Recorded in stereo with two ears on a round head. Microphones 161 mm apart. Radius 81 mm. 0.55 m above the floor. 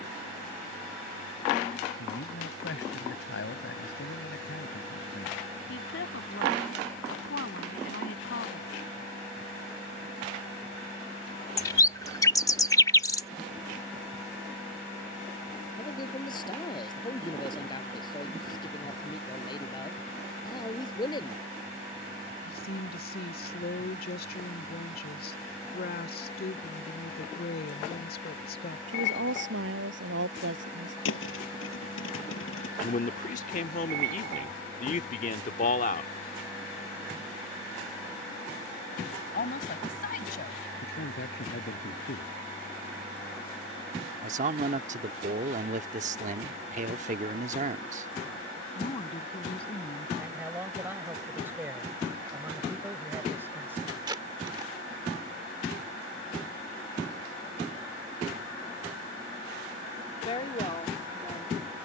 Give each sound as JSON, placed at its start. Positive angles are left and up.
{"t": 2.0, "sound": "a man speaking", "side_deg": 70}
{"t": 5.7, "sound": "a woman speaking", "side_deg": 70}
{"t": 11.6, "sound": "a bird", "side_deg": 20}
{"t": 15.8, "sound": "a man speaking", "side_deg": 25}
{"t": 22.4, "sound": "a woman speaking", "side_deg": 55}
{"t": 28.9, "sound": "a woman speaking", "side_deg": -75}
{"t": 31.1, "sound": "a thud", "side_deg": 80}
{"t": 32.8, "sound": "a man speaking", "side_deg": 45}
{"t": 39.0, "sound": "a woman speaking", "side_deg": 50}
{"t": 40.8, "sound": "a man speaking", "side_deg": 60}
{"t": 44.2, "sound": "a man speaking", "side_deg": -40}
{"t": 48.8, "sound": "a woman speaking", "side_deg": 30}
{"t": 50.2, "sound": "a man speaking", "side_deg": -10}
{"t": 53.9, "sound": "tape being pulled", "side_deg": -25}
{"t": 60.2, "sound": "a woman speaking", "side_deg": 30}